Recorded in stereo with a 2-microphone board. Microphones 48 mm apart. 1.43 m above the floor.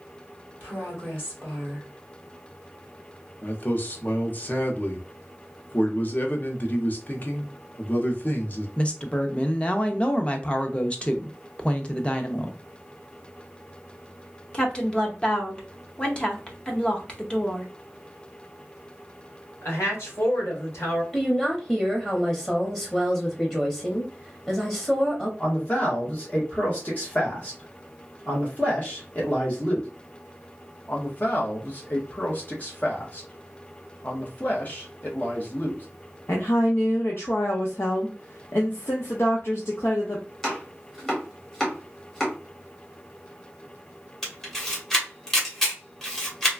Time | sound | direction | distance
0.6 | a woman speaking | 45° left (ahead or behind) | 1.9 m
3.4 | a man speaking | 40° left (ahead or behind) | 0.7 m
8.8 | a woman speaking | 25° left (ahead or behind) | 0.5 m
14.5 | a woman speaking | 20° left (ahead or behind) | 0.8 m
19.6 | a woman speaking | 60° left (ahead or behind) | 1.5 m
21.1 | a woman speaking | 15° left (ahead or behind) | 0.8 m
25.4 | a man speaking | 30° left (ahead or behind) | 1.1 m
30.9 | a man speaking | 35° left (ahead or behind) | 1.0 m
36.3 | a woman speaking | 55° left (ahead or behind) | 0.5 m
40.4 | chopping | 10° left (ahead or behind) | 1.5 m
44.2 | a camera shutter | 10° left (ahead or behind) | 1.0 m